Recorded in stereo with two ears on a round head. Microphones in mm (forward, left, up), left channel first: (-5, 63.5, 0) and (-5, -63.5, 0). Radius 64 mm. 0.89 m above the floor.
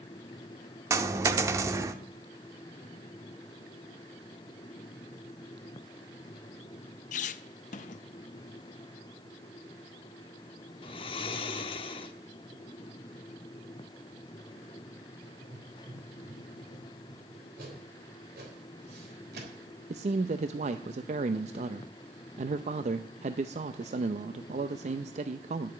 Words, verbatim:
It seemed that his wife was a ferryman's daughter, and her father had besought his son-in-law to follow the same steady calling.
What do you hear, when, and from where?
0.9 s a dropped coin: 20° right (ahead or behind), 0.7 m
7.1 s a squeak: 60° left (ahead or behind), 0.5 m
10.8 s snoring: 40° left (ahead or behind), 1.0 m
15.2 s writing: 80° right, 3.5 m
19.9 s a man speaking: 55° right (ahead or behind), 0.6 m